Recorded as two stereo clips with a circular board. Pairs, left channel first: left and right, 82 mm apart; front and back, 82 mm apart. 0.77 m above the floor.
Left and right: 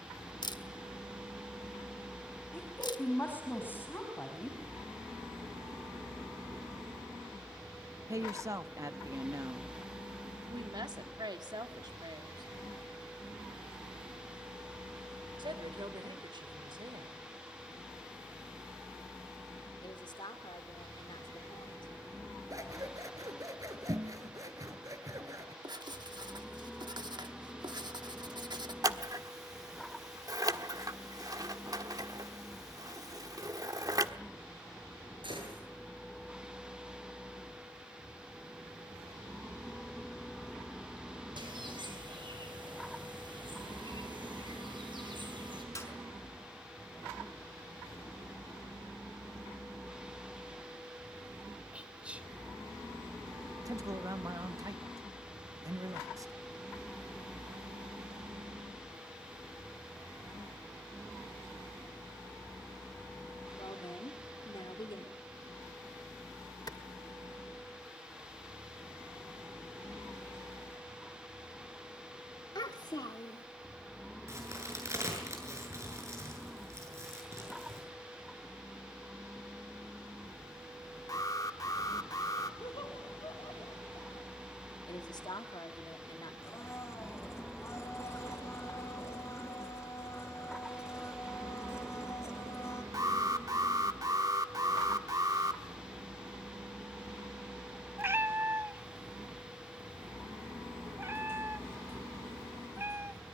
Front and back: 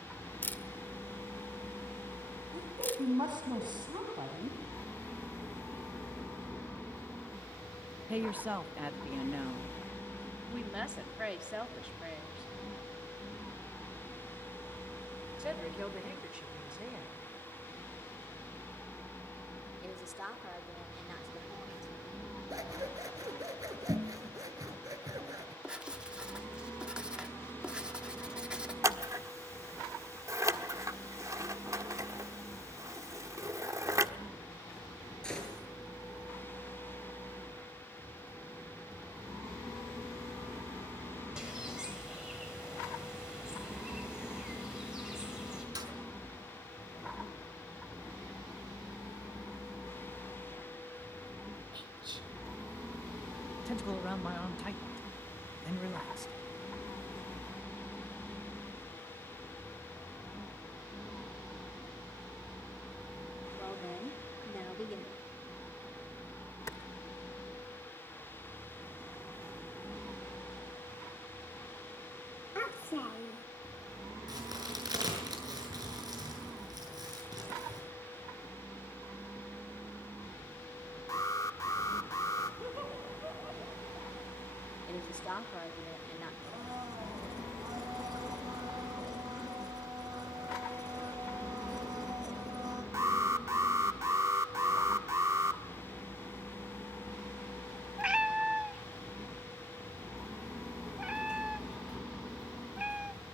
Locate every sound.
0.4 s a camera shutter: 65° left, 1.8 m
2.5 s a woman speaking: 155° left, 5 m
8.1 s a woman speaking: 120° right, 1.2 m
10.5 s a woman speaking: 105° right, 2 m
15.4 s a woman speaking: 105° right, 3 m
19.8 s a woman speaking: 95° left, 3 m
22.5 s scissors: 135° right, 2.5 m
25.6 s writing: 105° right, 1.6 m
28.8 s scissors: 130° right, 1.4 m
35.2 s a gunshot: 80° right, 7.5 m
41.4 s a bird: 100° right, 5 m
45.8 s a clap: 145° left, 5.5 m
51.7 s whispering: 165° right, 3 m
53.6 s a man speaking: 85° right, 0.8 m
63.6 s a woman speaking: 75° left, 2.5 m
66.7 s a clap: 50° left, 2.5 m
72.5 s a child speaking: 60° left, 1.2 m
74.3 s a crack: 145° right, 7.5 m
81.1 s an alarm: 45° left, 1.1 m
82.6 s laughter: 110° left, 2 m
84.9 s a woman speaking: 75° left, 1.8 m
86.4 s a blender: 145° left, 2.5 m
92.9 s an alarm: 130° right, 1.6 m
98.0 s a cat meowing: 115° right, 0.7 m